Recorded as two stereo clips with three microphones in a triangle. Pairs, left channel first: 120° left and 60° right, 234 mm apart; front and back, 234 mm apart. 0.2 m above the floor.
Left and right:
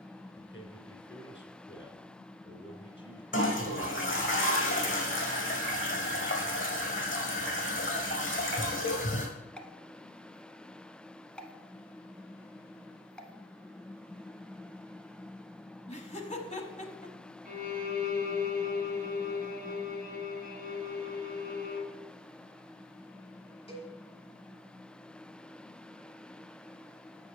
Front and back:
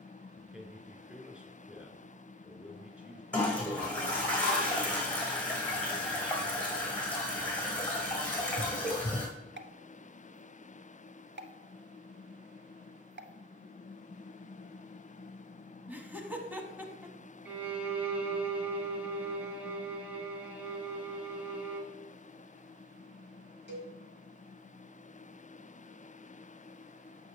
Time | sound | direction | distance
0.4 | a man speaking | 95° left | 2 m
3.3 | a toilet flushing | 85° left | 2 m
9.6 | a pop | 155° right | 0.7 m
15.9 | laughter | 105° left | 1.2 m
17.4 | a violin | 100° right | 1.2 m
23.7 | a cowbell | 175° left | 2 m